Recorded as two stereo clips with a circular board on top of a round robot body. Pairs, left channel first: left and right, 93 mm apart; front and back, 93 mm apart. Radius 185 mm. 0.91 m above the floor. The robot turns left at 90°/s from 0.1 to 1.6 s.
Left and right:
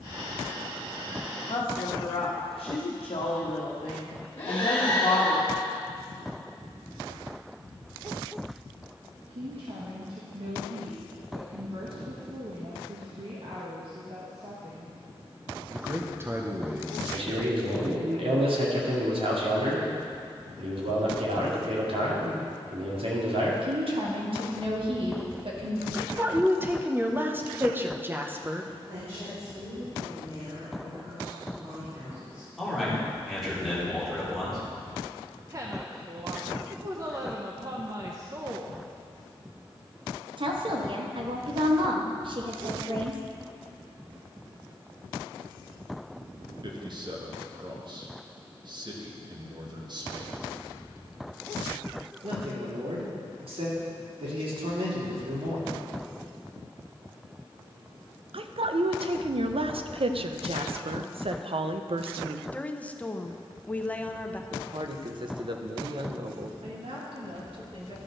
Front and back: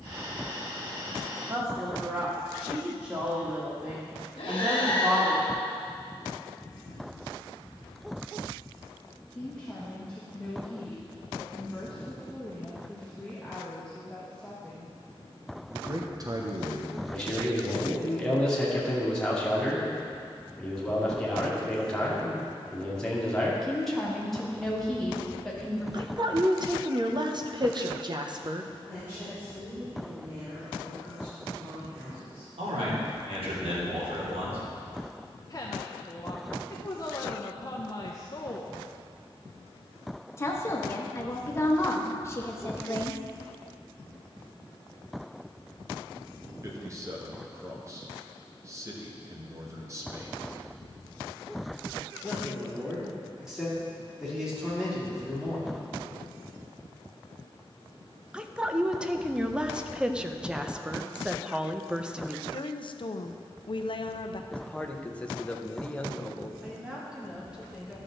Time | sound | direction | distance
1.5 | a woman speaking | 125° left | 1.3 m
4.4 | breathing | 25° left | 1.6 m
9.3 | a woman speaking | 80° right | 1.4 m
15.7 | a man speaking | 145° right | 1.0 m
17.0 | a man speaking | 80° right | 2 m
23.6 | a woman speaking | 85° right | 2 m
25.9 | a woman speaking | 155° right | 1.0 m
28.9 | a woman speaking | 110° right | 3.5 m
32.6 | a man speaking | straight behind | 3 m
35.5 | a woman speaking | 45° right | 0.8 m
40.4 | a woman speaking | 60° right | 1.2 m
46.6 | a man speaking | 125° right | 1.6 m
52.2 | a man speaking | 95° right | 3 m
58.3 | a woman speaking | 100° right | 0.7 m
62.5 | a woman speaking | 15° left | 0.8 m
64.5 | a man speaking | 75° right | 1.0 m
66.6 | a woman speaking | 100° right | 2.5 m